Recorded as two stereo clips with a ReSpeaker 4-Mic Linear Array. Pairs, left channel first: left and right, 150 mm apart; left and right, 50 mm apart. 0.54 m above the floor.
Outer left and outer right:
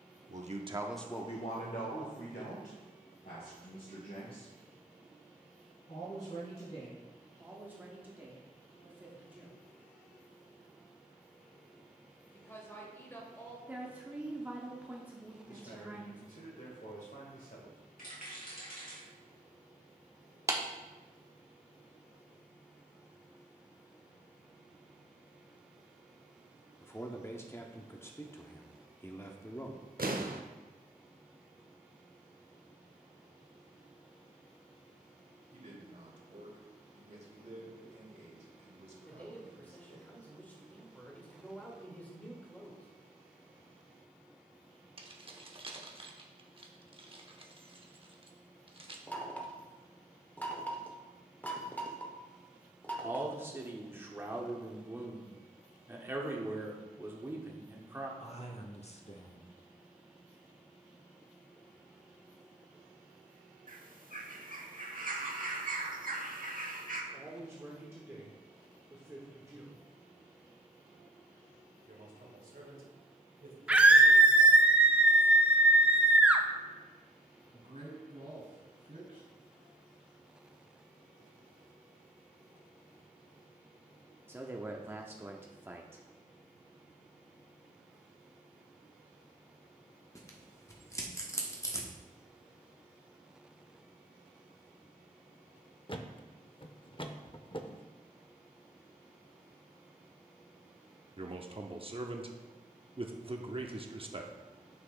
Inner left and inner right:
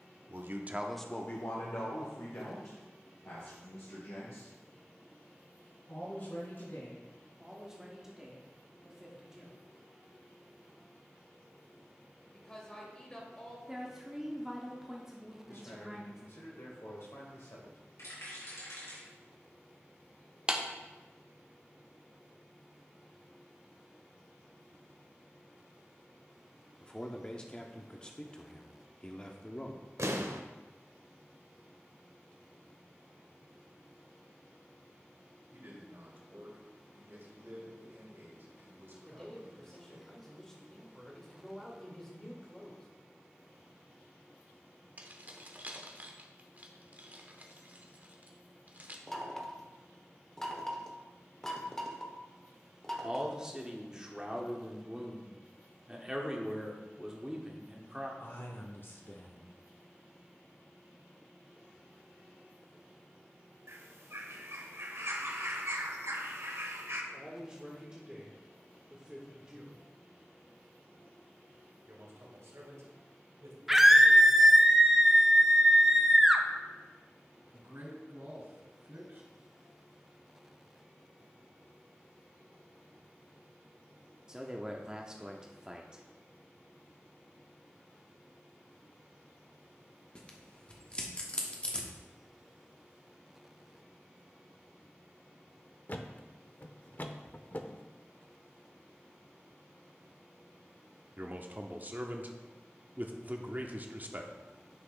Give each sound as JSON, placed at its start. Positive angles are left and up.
{"t": 0.3, "sound": "a man speaking", "side_deg": -55, "distance_m": 1.1}
{"t": 5.9, "sound": "a man speaking", "side_deg": 55, "distance_m": 4.0}
{"t": 7.4, "sound": "a man speaking", "side_deg": -15, "distance_m": 1.2}
{"t": 12.3, "sound": "a woman speaking", "side_deg": 15, "distance_m": 1.9}
{"t": 13.7, "sound": "a woman speaking", "side_deg": -10, "distance_m": 1.0}
{"t": 15.5, "sound": "a man speaking", "side_deg": 65, "distance_m": 2.0}
{"t": 18.0, "sound": "a rattle", "side_deg": 75, "distance_m": 4.0}
{"t": 20.5, "sound": "a clap", "side_deg": -20, "distance_m": 1.0}
{"t": 26.8, "sound": "a man speaking", "side_deg": 15, "distance_m": 0.7}
{"t": 30.0, "sound": "an explosion", "side_deg": -75, "distance_m": 0.7}
{"t": 35.5, "sound": "a man speaking", "side_deg": -55, "distance_m": 3.0}
{"t": 39.0, "sound": "a man speaking", "side_deg": 10, "distance_m": 2.0}
{"t": 45.0, "sound": "keys jangling", "side_deg": -35, "distance_m": 0.9}
{"t": 49.1, "sound": "knocking", "side_deg": 10, "distance_m": 1.0}
{"t": 53.0, "sound": "a man speaking", "side_deg": -15, "distance_m": 1.2}
{"t": 58.2, "sound": "a man speaking", "side_deg": 45, "distance_m": 0.8}
{"t": 63.7, "sound": "a bird", "side_deg": -65, "distance_m": 1.0}
{"t": 67.1, "sound": "a man speaking", "side_deg": -20, "distance_m": 1.2}
{"t": 71.9, "sound": "a man speaking", "side_deg": -70, "distance_m": 1.9}
{"t": 73.7, "sound": "a scream", "side_deg": -10, "distance_m": 0.7}
{"t": 77.5, "sound": "a man speaking", "side_deg": -60, "distance_m": 3.5}
{"t": 84.3, "sound": "a man speaking", "side_deg": -15, "distance_m": 0.7}
{"t": 90.2, "sound": "tearing paper", "side_deg": 20, "distance_m": 1.1}
{"t": 95.9, "sound": "a thud", "side_deg": 35, "distance_m": 0.6}
{"t": 101.2, "sound": "a man speaking", "side_deg": -35, "distance_m": 0.8}